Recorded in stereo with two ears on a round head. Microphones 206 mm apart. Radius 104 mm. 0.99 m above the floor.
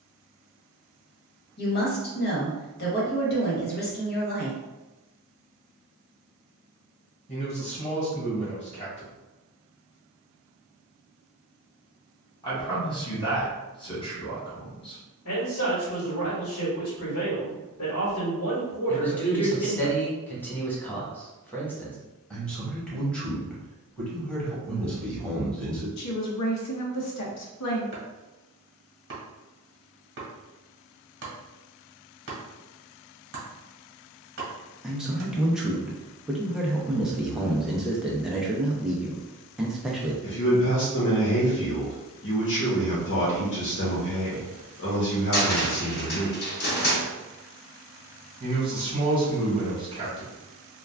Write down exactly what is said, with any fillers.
You must know that what you are doing is risking your life. And it was the smallest movement of his captain. I promise you that, said Sherlock Holmes. And such was the rivalship which prevailed, that often one quarter It was due to some in... steady, continuous cause. For instance... I'm sorry to intrude, but you heard how earnestly Holmes insisted... She was racing up the steps, flaming... I'm sorry to intrude, but you heard how earnestly Holmes insisted that I should not leave you, and especially... If you had passed them in a hayfield, you would surely have thought each a stem of hay, unless you happened to see them move. And it was the smallest movement of his captain.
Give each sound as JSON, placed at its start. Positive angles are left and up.
{"t": 1.6, "sound": "a woman speaking", "side_deg": 45, "distance_m": 1.0}
{"t": 7.3, "sound": "a man speaking", "side_deg": 25, "distance_m": 1.1}
{"t": 12.4, "sound": "a man speaking", "side_deg": 20, "distance_m": 1.3}
{"t": 15.2, "sound": "a man speaking", "side_deg": 75, "distance_m": 1.2}
{"t": 18.9, "sound": "a man speaking", "side_deg": 10, "distance_m": 1.0}
{"t": 22.3, "sound": "a man speaking", "side_deg": 5, "distance_m": 1.0}
{"t": 26.0, "sound": "a woman speaking", "side_deg": 80, "distance_m": 0.7}
{"t": 27.9, "sound": "chopping", "side_deg": -50, "distance_m": 1.1}
{"t": 34.8, "sound": "a man speaking", "side_deg": 0, "distance_m": 0.5}
{"t": 40.2, "sound": "a man speaking", "side_deg": 55, "distance_m": 1.0}
{"t": 45.3, "sound": "a cupboard door", "side_deg": 45, "distance_m": 0.8}
{"t": 48.4, "sound": "a man speaking", "side_deg": -20, "distance_m": 1.2}